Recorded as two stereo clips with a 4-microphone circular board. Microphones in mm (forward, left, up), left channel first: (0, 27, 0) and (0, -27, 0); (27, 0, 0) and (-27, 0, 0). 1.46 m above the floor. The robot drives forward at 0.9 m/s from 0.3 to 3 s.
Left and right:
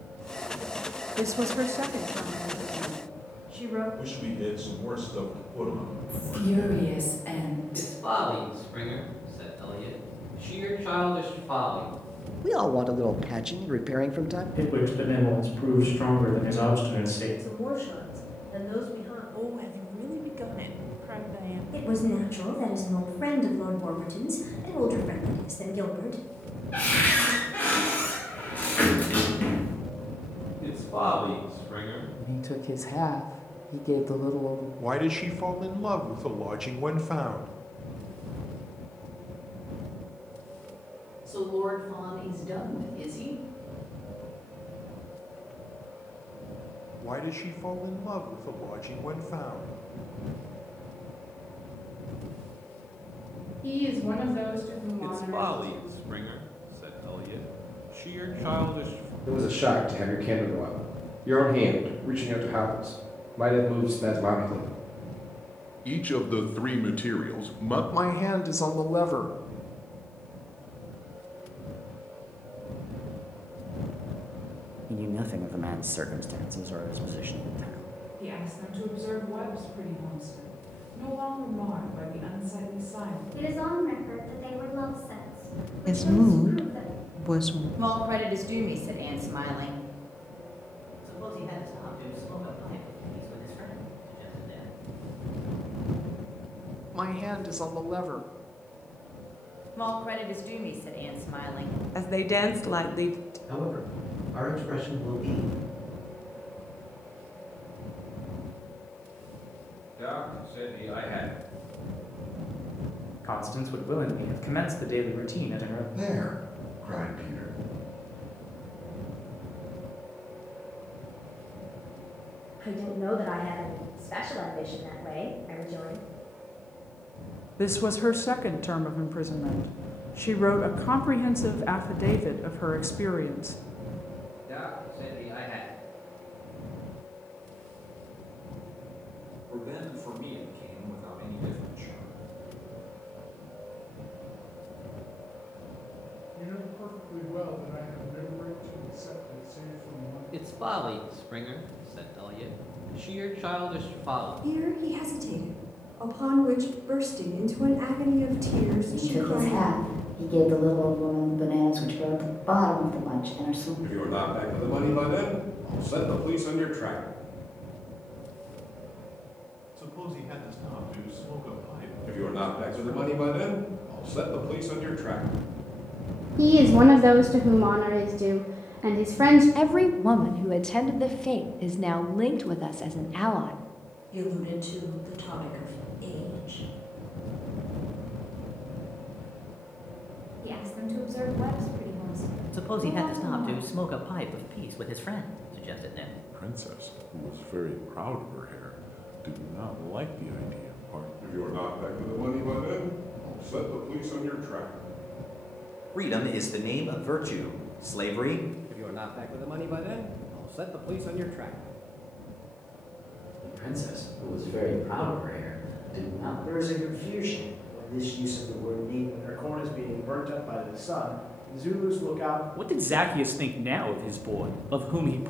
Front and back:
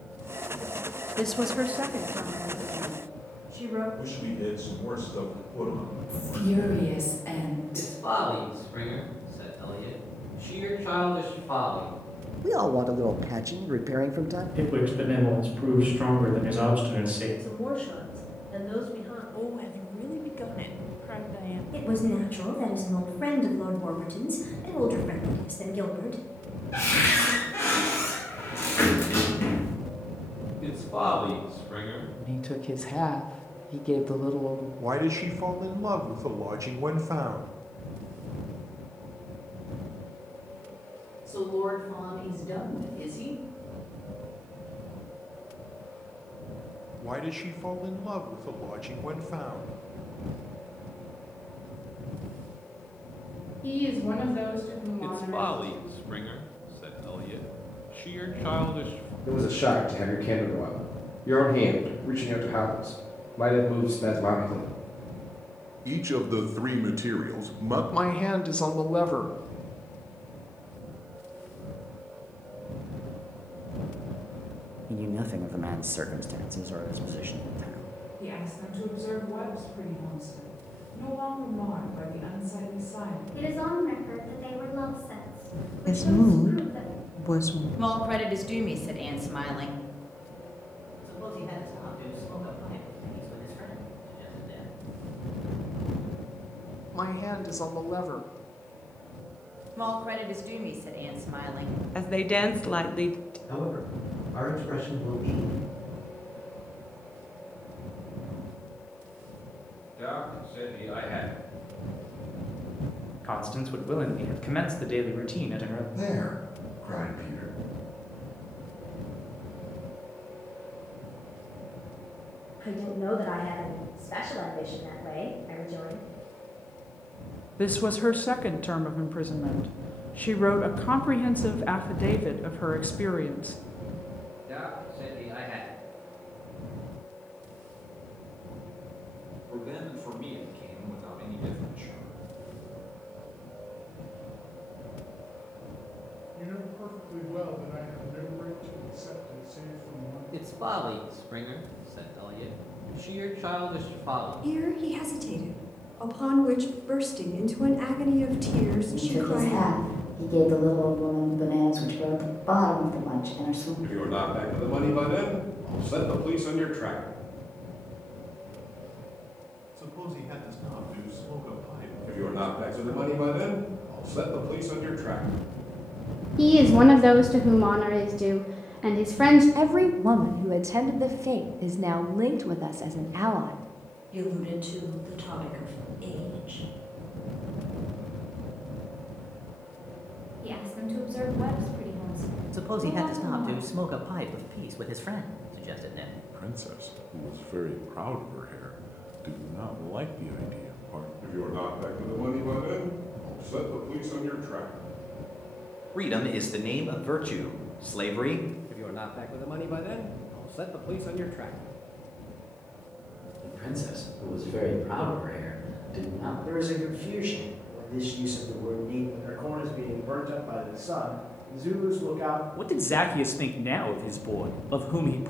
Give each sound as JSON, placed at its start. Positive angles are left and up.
{"t": 1.2, "sound": "a woman speaking", "azimuth_deg": -75, "distance_m": 0.6}
{"t": 4.0, "sound": "a man speaking", "azimuth_deg": 0, "distance_m": 5.0}
{"t": 6.1, "sound": "a woman speaking", "azimuth_deg": 40, "distance_m": 2.5}
{"t": 7.7, "sound": "a man speaking", "azimuth_deg": 25, "distance_m": 4.5}
{"t": 12.4, "sound": "a man speaking", "azimuth_deg": -165, "distance_m": 0.6}
{"t": 14.6, "sound": "a man speaking", "azimuth_deg": 115, "distance_m": 2.5}
{"t": 17.4, "sound": "a woman speaking", "azimuth_deg": 65, "distance_m": 2.5}
{"t": 19.3, "sound": "a woman speaking", "azimuth_deg": -50, "distance_m": 0.7}
{"t": 21.7, "sound": "a woman speaking", "azimuth_deg": 55, "distance_m": 1.6}
{"t": 26.7, "sound": "a cupboard door", "azimuth_deg": 35, "distance_m": 2.0}
{"t": 30.6, "sound": "a man speaking", "azimuth_deg": 65, "distance_m": 2.0}
{"t": 32.2, "sound": "a woman speaking", "azimuth_deg": 75, "distance_m": 0.8}
{"t": 34.8, "sound": "a man speaking", "azimuth_deg": -170, "distance_m": 0.8}
{"t": 41.2, "sound": "a woman speaking", "azimuth_deg": 15, "distance_m": 4.0}
{"t": 47.0, "sound": "a man speaking", "azimuth_deg": 95, "distance_m": 0.8}
{"t": 53.6, "sound": "a woman speaking", "azimuth_deg": 50, "distance_m": 2.5}
{"t": 55.0, "sound": "a man speaking", "azimuth_deg": -60, "distance_m": 0.9}
{"t": 59.3, "sound": "a man speaking", "azimuth_deg": -15, "distance_m": 1.2}
{"t": 65.8, "sound": "a man speaking", "azimuth_deg": 150, "distance_m": 0.8}
{"t": 67.9, "sound": "a woman speaking", "azimuth_deg": 70, "distance_m": 0.6}
{"t": 74.9, "sound": "a man speaking", "azimuth_deg": -135, "distance_m": 0.6}
{"t": 78.2, "sound": "a woman speaking", "azimuth_deg": -20, "distance_m": 3.0}
{"t": 83.3, "sound": "a woman speaking", "azimuth_deg": 55, "distance_m": 4.5}
{"t": 85.9, "sound": "a woman speaking", "azimuth_deg": 10, "distance_m": 0.6}
{"t": 87.8, "sound": "a woman speaking", "azimuth_deg": -90, "distance_m": 1.1}
{"t": 91.0, "sound": "a man speaking", "azimuth_deg": 40, "distance_m": 4.5}
{"t": 96.9, "sound": "a woman speaking", "azimuth_deg": -10, "distance_m": 0.8}
{"t": 99.8, "sound": "a woman speaking", "azimuth_deg": 140, "distance_m": 1.2}
{"t": 102.0, "sound": "a woman speaking", "azimuth_deg": 70, "distance_m": 0.7}
{"t": 103.5, "sound": "a man speaking", "azimuth_deg": -5, "distance_m": 4.5}
{"t": 110.0, "sound": "a man speaking", "azimuth_deg": 60, "distance_m": 4.0}
{"t": 113.2, "sound": "a man speaking", "azimuth_deg": 70, "distance_m": 1.3}
{"t": 116.0, "sound": "a man speaking", "azimuth_deg": -25, "distance_m": 3.0}
{"t": 122.6, "sound": "a woman speaking", "azimuth_deg": 25, "distance_m": 1.4}
{"t": 127.6, "sound": "a woman speaking", "azimuth_deg": 60, "distance_m": 0.7}
{"t": 134.5, "sound": "a man speaking", "azimuth_deg": 125, "distance_m": 1.6}
{"t": 139.5, "sound": "a man speaking", "azimuth_deg": -125, "distance_m": 2.0}
{"t": 146.4, "sound": "a man speaking", "azimuth_deg": 105, "distance_m": 1.3}
{"t": 150.3, "sound": "a man speaking", "azimuth_deg": -165, "distance_m": 0.8}
{"t": 154.4, "sound": "a woman speaking", "azimuth_deg": -90, "distance_m": 1.6}
{"t": 158.9, "sound": "a woman speaking", "azimuth_deg": 35, "distance_m": 2.0}
{"t": 163.8, "sound": "a man speaking", "azimuth_deg": 65, "distance_m": 2.5}
{"t": 169.8, "sound": "a man speaking", "azimuth_deg": -155, "distance_m": 2.0}
{"t": 172.1, "sound": "a man speaking", "azimuth_deg": 165, "distance_m": 1.9}
{"t": 176.4, "sound": "a woman speaking", "azimuth_deg": -100, "distance_m": 0.6}
{"t": 179.6, "sound": "a woman speaking", "azimuth_deg": 170, "distance_m": 0.7}
{"t": 184.1, "sound": "a woman speaking", "azimuth_deg": 120, "distance_m": 3.0}
{"t": 190.4, "sound": "a woman speaking", "azimuth_deg": -120, "distance_m": 1.9}
{"t": 192.5, "sound": "a man speaking", "azimuth_deg": 145, "distance_m": 0.8}
{"t": 196.2, "sound": "a man speaking", "azimuth_deg": -135, "distance_m": 0.6}
{"t": 201.2, "sound": "a man speaking", "azimuth_deg": -130, "distance_m": 1.9}
{"t": 205.9, "sound": "a man speaking", "azimuth_deg": 65, "distance_m": 1.1}
{"t": 208.7, "sound": "a man speaking", "azimuth_deg": -45, "distance_m": 0.7}
{"t": 213.4, "sound": "a man speaking", "azimuth_deg": 75, "distance_m": 3.5}
{"t": 216.4, "sound": "a man speaking", "azimuth_deg": 125, "distance_m": 3.5}
{"t": 219.1, "sound": "a man speaking", "azimuth_deg": 175, "distance_m": 1.3}
{"t": 222.6, "sound": "a man speaking", "azimuth_deg": -40, "distance_m": 0.8}